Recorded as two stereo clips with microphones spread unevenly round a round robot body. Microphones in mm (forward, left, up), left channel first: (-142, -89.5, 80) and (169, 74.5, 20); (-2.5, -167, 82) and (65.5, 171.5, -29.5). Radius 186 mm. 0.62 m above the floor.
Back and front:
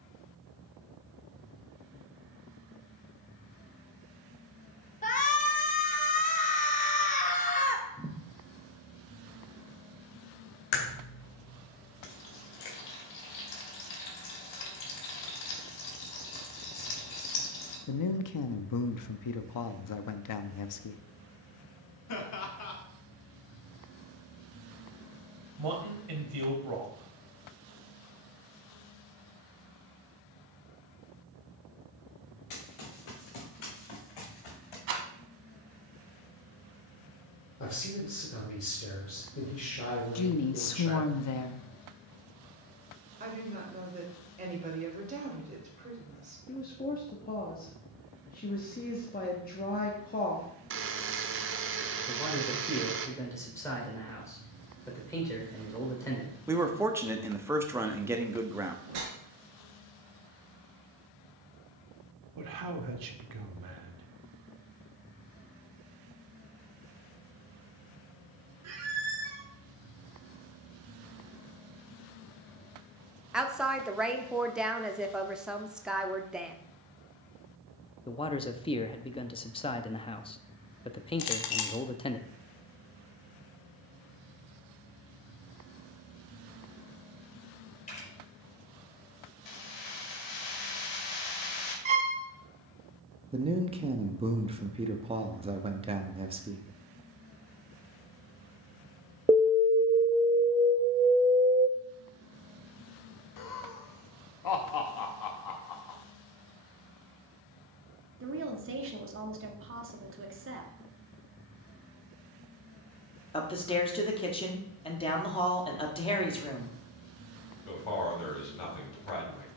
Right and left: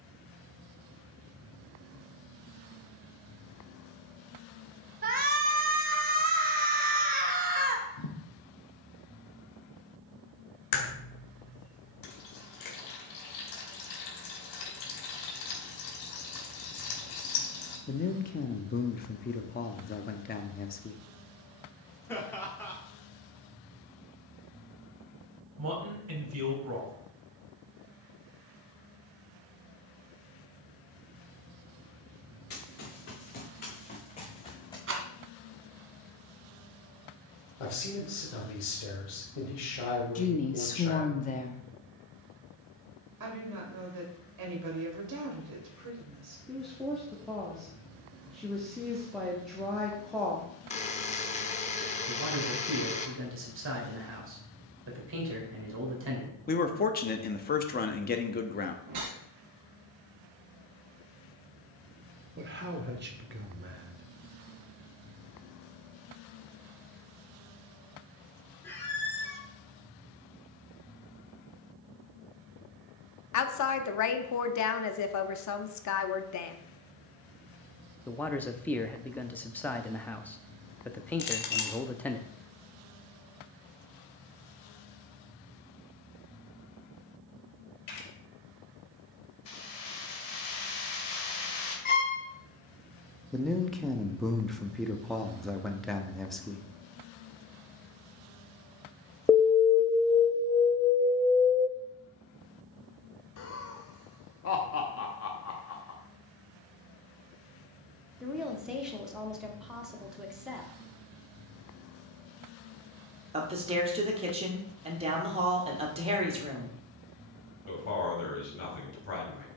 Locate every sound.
5.0 s a shout: 135° left, 1.3 m
8.0 s a thud: 70° right, 0.9 m
10.7 s a crack: 145° right, 2 m
12.0 s frying: 140° right, 5 m
17.9 s a man speaking: 175° right, 0.7 m
22.1 s laughter: 165° left, 1.9 m
25.6 s a man speaking: 35° left, 3 m
32.5 s running footsteps: 150° right, 4 m; by 34.8 s 175° right, 3.5 m
34.9 s a rattle: 20° left, 1.5 m
37.6 s a man speaking: 95° right, 2.5 m
40.1 s a woman speaking: straight behind, 0.7 m
43.2 s a woman speaking: 95° left, 3 m
46.5 s a woman speaking: 145° left, 1.2 m
50.7 s a buzzer: 25° right, 0.9 m
52.1 s a man speaking: 125° left, 2.5 m
56.5 s a man speaking: 25° right, 0.9 m
58.9 s a whoosh: 40° left, 3.5 m
62.4 s a man speaking: 30° left, 1.5 m
68.6 s a squeak: 20° right, 2 m
73.3 s a woman speaking: 55° right, 1.0 m
78.1 s a man speaking: 130° left, 0.6 m
81.2 s a clink: 170° right, 0.9 m
87.9 s a camera shutter: 80° right, 4.5 m
89.5 s keys jangling: 155° right, 2.5 m
91.8 s a violin: 45° right, 1.6 m
93.3 s a man speaking: 30° left, 0.9 m
99.3 s an alarm: 30° left, 0.9 m
103.4 s laughter: 160° right, 0.9 m
108.2 s a woman speaking: 10° left, 1.5 m
113.3 s a man speaking: 130° left, 1.6 m
117.7 s a man speaking: 155° right, 4 m